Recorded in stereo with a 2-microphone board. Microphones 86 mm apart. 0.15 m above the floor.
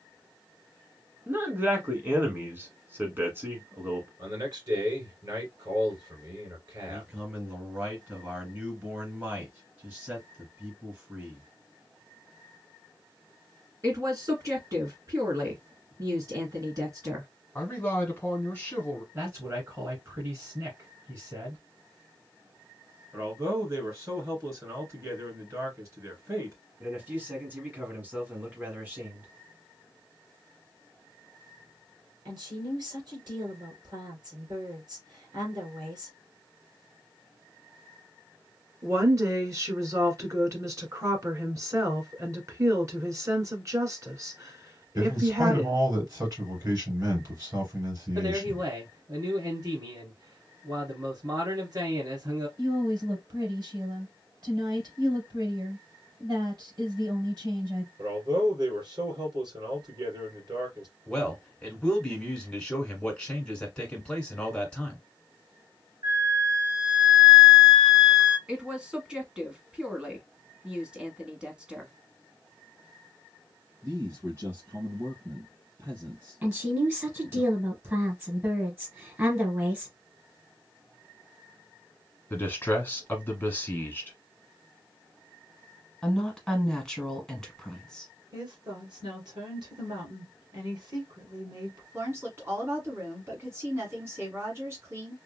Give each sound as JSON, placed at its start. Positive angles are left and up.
{"t": 1.3, "sound": "a man speaking", "side_deg": -25, "distance_m": 1.2}
{"t": 4.2, "sound": "a man speaking", "side_deg": -50, "distance_m": 2.5}
{"t": 6.9, "sound": "a man speaking", "side_deg": -20, "distance_m": 1.8}
{"t": 13.8, "sound": "a woman speaking", "side_deg": -40, "distance_m": 2.0}
{"t": 17.6, "sound": "a man speaking", "side_deg": 25, "distance_m": 1.4}
{"t": 19.1, "sound": "a man speaking", "side_deg": -30, "distance_m": 1.9}
{"t": 23.1, "sound": "a man speaking", "side_deg": -40, "distance_m": 2.0}
{"t": 26.8, "sound": "a man speaking", "side_deg": -15, "distance_m": 1.4}
{"t": 32.2, "sound": "a woman speaking", "side_deg": -50, "distance_m": 2.0}
{"t": 38.8, "sound": "a woman speaking", "side_deg": -35, "distance_m": 1.4}
{"t": 45.0, "sound": "a man speaking", "side_deg": -45, "distance_m": 2.5}
{"t": 48.1, "sound": "a man speaking", "side_deg": -45, "distance_m": 2.5}
{"t": 52.6, "sound": "a woman speaking", "side_deg": -50, "distance_m": 2.5}
{"t": 58.0, "sound": "a man speaking", "side_deg": -55, "distance_m": 2.5}
{"t": 61.1, "sound": "a man speaking", "side_deg": 10, "distance_m": 1.4}
{"t": 66.0, "sound": "a flute", "side_deg": -60, "distance_m": 1.6}
{"t": 68.5, "sound": "a woman speaking", "side_deg": -10, "distance_m": 1.0}
{"t": 73.8, "sound": "a man speaking", "side_deg": -25, "distance_m": 2.0}
{"t": 76.4, "sound": "a woman speaking", "side_deg": -30, "distance_m": 1.7}
{"t": 82.3, "sound": "a man speaking", "side_deg": 25, "distance_m": 1.2}
{"t": 86.0, "sound": "a woman speaking", "side_deg": 5, "distance_m": 1.3}
{"t": 88.3, "sound": "a woman speaking", "side_deg": -55, "distance_m": 2.5}
{"t": 91.9, "sound": "a woman speaking", "side_deg": -30, "distance_m": 1.5}